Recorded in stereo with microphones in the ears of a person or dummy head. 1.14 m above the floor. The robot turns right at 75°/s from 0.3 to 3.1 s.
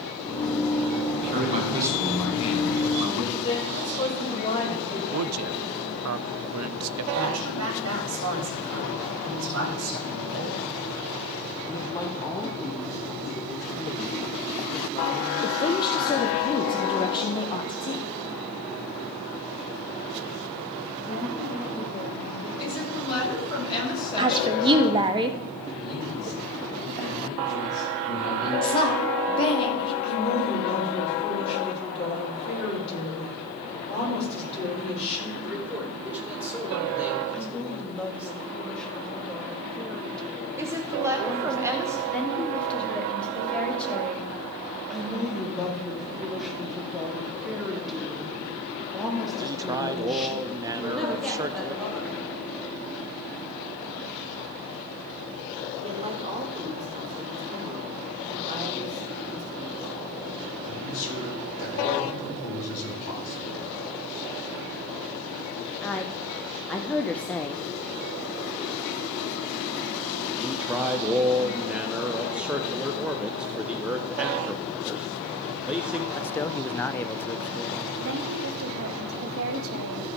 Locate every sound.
1.1 s a man speaking: 70° right, 3 m; by 3.2 s 75° left, 3 m
3.3 s a woman speaking: 25° left (ahead or behind), 2 m
5.1 s a man speaking: 85° right, 0.5 m
7.1 s a woman speaking: 70° right (ahead or behind), 4 m
11.7 s a man speaking: 15° left (ahead or behind), 1.1 m
15.4 s a woman speaking: 25° left (ahead or behind), 0.8 m
21.0 s a woman speaking: 35° left (ahead or behind), 4 m
22.6 s a woman speaking: 25° left (ahead or behind), 6 m
24.2 s a woman speaking: 20° right (ahead or behind), 0.7 m
25.7 s a man speaking: 15° left (ahead or behind), 6 m
28.6 s a woman speaking: 25° left (ahead or behind), 3 m
30.0 s a woman speaking: 30° left (ahead or behind), 4 m
35.4 s a man speaking: 5° right (ahead or behind), 3.5 m
37.3 s a woman speaking: 5° left (ahead or behind), 1.8 m
40.6 s a woman speaking: 15° right (ahead or behind), 1.0 m
42.1 s a woman speaking: 5° left (ahead or behind), 2.5 m
44.9 s a woman speaking: 5° right (ahead or behind), 1.8 m
49.4 s a man speaking: 20° right (ahead or behind), 0.5 m
50.8 s a woman speaking: centre (ahead or behind), 2.5 m
55.8 s a man speaking: 30° right (ahead or behind), 2.5 m
60.6 s a man speaking: 40° left (ahead or behind), 5 m
65.8 s a woman speaking: 10° left (ahead or behind), 0.6 m
70.4 s a man speaking: 10° right (ahead or behind), 0.7 m
76.2 s a man speaking: 10° left (ahead or behind), 0.6 m
78.0 s a woman speaking: 75° right (ahead or behind), 1.3 m